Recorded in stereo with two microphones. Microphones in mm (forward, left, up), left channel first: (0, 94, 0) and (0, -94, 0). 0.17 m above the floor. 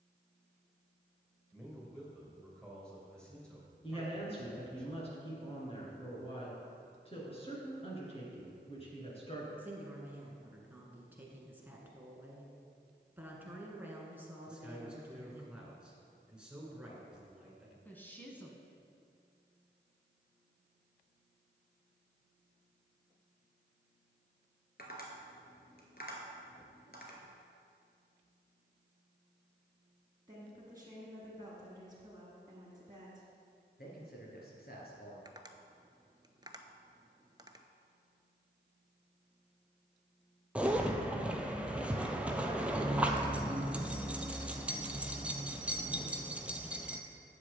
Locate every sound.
1.5 s a man speaking: 5° left (ahead or behind), 3.5 m
3.8 s a woman speaking: 30° left (ahead or behind), 2.5 m
9.6 s a woman speaking: 10° right (ahead or behind), 1.8 m
14.5 s a man speaking: 5° right (ahead or behind), 2.5 m
17.9 s a woman speaking: 10° left (ahead or behind), 1.2 m
24.8 s tapping: 55° left (ahead or behind), 1.7 m
30.3 s a woman speaking: 20° right (ahead or behind), 1.7 m
33.8 s a man speaking: 55° left (ahead or behind), 2.5 m
35.2 s tapping: 20° right (ahead or behind), 0.6 m
40.5 s a zipper: 5° right (ahead or behind), 0.8 m